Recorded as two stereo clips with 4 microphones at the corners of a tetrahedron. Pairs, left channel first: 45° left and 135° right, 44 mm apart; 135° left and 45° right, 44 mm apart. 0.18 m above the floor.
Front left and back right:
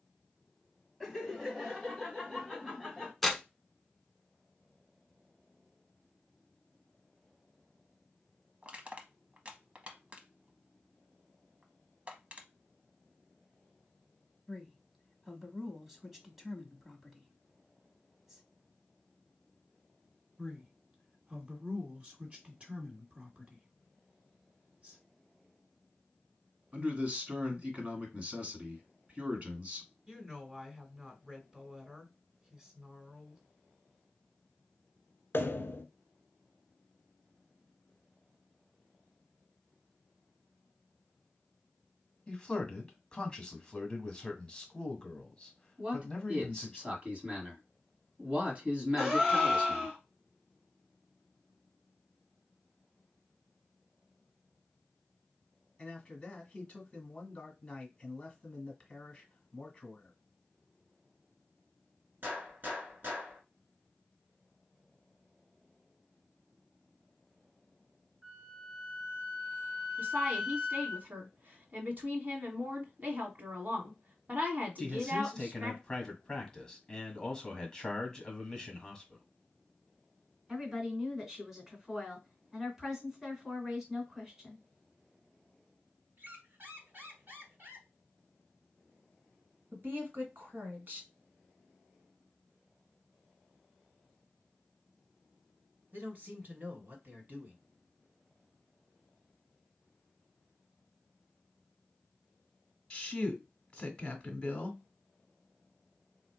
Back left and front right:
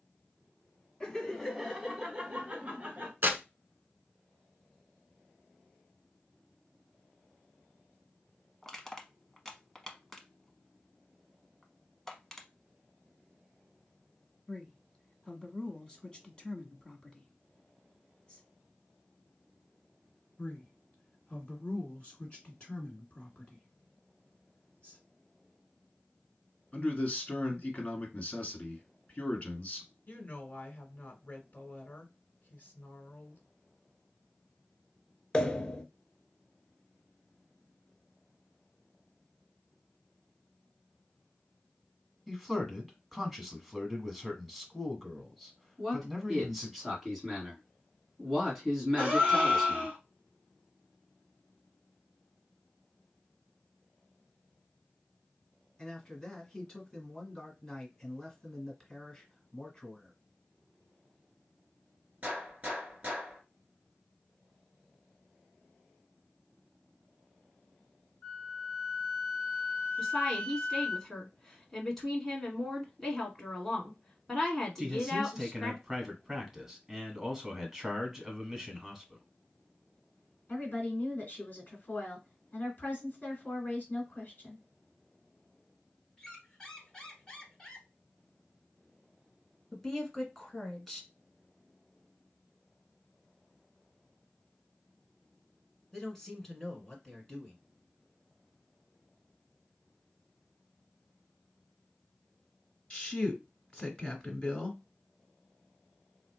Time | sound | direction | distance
1.0 | laughter | 145° left | 1.1 m
3.2 | tearing paper | 45° right | 0.6 m
8.6 | crushing | 155° right | 0.7 m
14.5 | a man speaking | 145° left | 1.0 m
20.4 | a man speaking | 175° right | 1.9 m
26.7 | a man speaking | straight behind | 1.5 m
30.1 | a woman speaking | 155° left | 1.6 m
35.3 | a pop | 65° left | 0.6 m
42.3 | a man speaking | 45° left | 1.0 m
45.8 | a man speaking | 135° right | 1.5 m
49.0 | a gasp | 80° right | 1.8 m
55.8 | a man speaking | 95° left | 1.4 m
62.2 | a gunshot | 100° right | 1.4 m
68.2 | a flute | 155° left | 1.6 m
70.0 | a woman speaking | 145° right | 1.3 m
74.8 | a man speaking | 15° left | 1.1 m
80.5 | a woman speaking | 145° left | 1.8 m
86.2 | a squeak | 155° right | 1.3 m
89.7 | a woman speaking | 145° right | 1.6 m
95.9 | a man speaking | 150° right | 1.4 m
102.9 | a woman speaking | 105° left | 1.4 m